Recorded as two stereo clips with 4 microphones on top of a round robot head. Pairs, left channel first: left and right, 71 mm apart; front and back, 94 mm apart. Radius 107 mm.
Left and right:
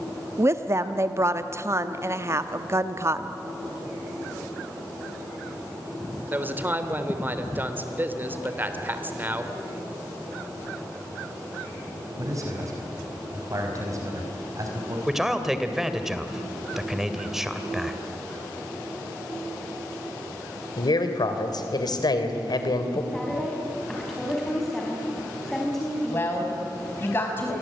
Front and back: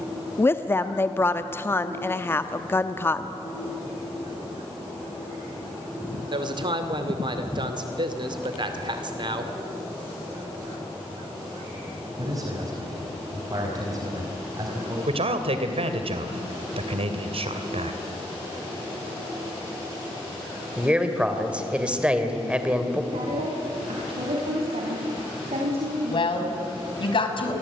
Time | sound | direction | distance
0.4 | a woman speaking | 60° right | 1.0 m
6.3 | a man speaking | 150° right | 3 m
12.2 | a man speaking | 130° right | 4.5 m
15.1 | a man speaking | 175° right | 2.5 m
20.8 | a man speaking | 100° left | 3.5 m
23.1 | a woman speaking | 175° left | 4.5 m
26.1 | a woman speaking | 30° left | 5 m